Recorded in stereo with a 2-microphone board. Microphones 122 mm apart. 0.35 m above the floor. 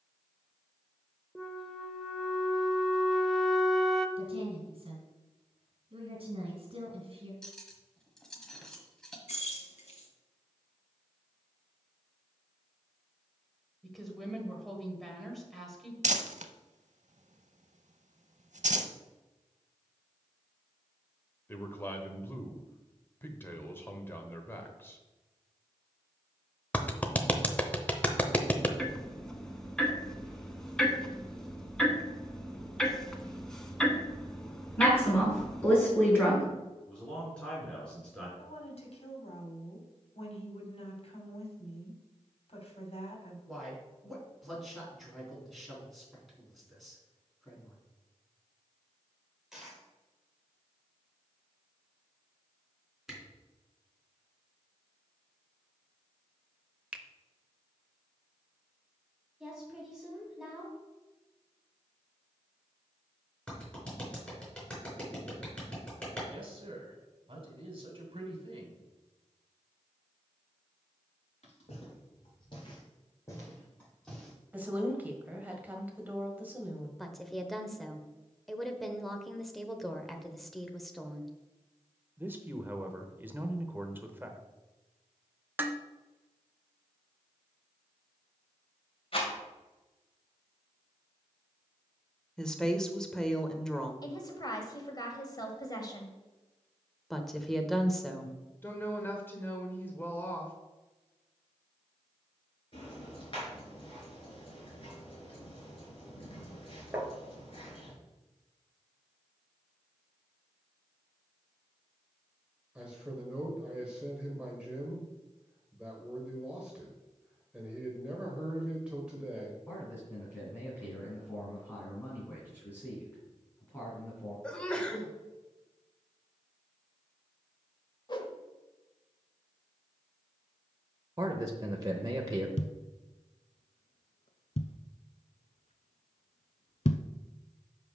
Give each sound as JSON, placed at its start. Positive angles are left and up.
{"t": 1.4, "sound": "a flute", "side_deg": 0, "distance_m": 0.6}
{"t": 4.2, "sound": "a woman speaking", "side_deg": -50, "distance_m": 3.5}
{"t": 7.4, "sound": "cutlery clinking", "side_deg": 5, "distance_m": 1.4}
{"t": 9.3, "sound": "keys jangling", "side_deg": 70, "distance_m": 1.9}
{"t": 13.8, "sound": "a woman speaking", "side_deg": 0, "distance_m": 1.8}
{"t": 16.0, "sound": "crumpling", "side_deg": -80, "distance_m": 0.6}
{"t": 21.5, "sound": "a man speaking", "side_deg": 20, "distance_m": 1.1}
{"t": 26.7, "sound": "a clap", "side_deg": 15, "distance_m": 0.8}
{"t": 28.8, "sound": "ticking", "side_deg": 5, "distance_m": 1.0}
{"t": 34.8, "sound": "a woman speaking", "side_deg": 15, "distance_m": 4.0}
{"t": 36.9, "sound": "a man speaking", "side_deg": 10, "distance_m": 4.0}
{"t": 38.4, "sound": "a woman speaking", "side_deg": 60, "distance_m": 2.5}
{"t": 43.5, "sound": "a man speaking", "side_deg": 0, "distance_m": 3.5}
{"t": 49.5, "sound": "a dropped coin", "side_deg": 0, "distance_m": 3.5}
{"t": 53.1, "sound": "a camera shutter", "side_deg": 0, "distance_m": 3.5}
{"t": 56.9, "sound": "a finger snap", "side_deg": -10, "distance_m": 0.7}
{"t": 59.4, "sound": "a woman speaking", "side_deg": -5, "distance_m": 2.5}
{"t": 63.5, "sound": "a clap", "side_deg": 10, "distance_m": 4.5}
{"t": 66.3, "sound": "a man speaking", "side_deg": -45, "distance_m": 2.5}
{"t": 71.4, "sound": "footsteps", "side_deg": 60, "distance_m": 4.5}
{"t": 74.5, "sound": "a woman speaking", "side_deg": -15, "distance_m": 1.7}
{"t": 77.0, "sound": "a woman speaking", "side_deg": 0, "distance_m": 0.9}
{"t": 82.2, "sound": "a man speaking", "side_deg": -15, "distance_m": 0.9}
{"t": 85.6, "sound": "dishes clattering", "side_deg": -15, "distance_m": 0.6}
{"t": 89.1, "sound": "a rattle", "side_deg": 50, "distance_m": 2.0}
{"t": 92.4, "sound": "a woman speaking", "side_deg": 5, "distance_m": 0.9}
{"t": 94.0, "sound": "a woman speaking", "side_deg": 35, "distance_m": 1.7}
{"t": 97.1, "sound": "a woman speaking", "side_deg": 0, "distance_m": 0.9}
{"t": 98.6, "sound": "a woman speaking", "side_deg": 15, "distance_m": 1.2}
{"t": 102.7, "sound": "ticking", "side_deg": 45, "distance_m": 4.0}
{"t": 106.9, "sound": "tapping", "side_deg": -20, "distance_m": 1.3}
{"t": 112.8, "sound": "a man speaking", "side_deg": -10, "distance_m": 1.4}
{"t": 119.7, "sound": "a man speaking", "side_deg": 20, "distance_m": 3.0}
{"t": 124.4, "sound": "a sneeze", "side_deg": 10, "distance_m": 1.2}
{"t": 128.1, "sound": "a whoosh", "side_deg": 40, "distance_m": 0.9}
{"t": 131.2, "sound": "a man speaking", "side_deg": -30, "distance_m": 0.9}
{"t": 132.6, "sound": "a thud", "side_deg": 60, "distance_m": 0.6}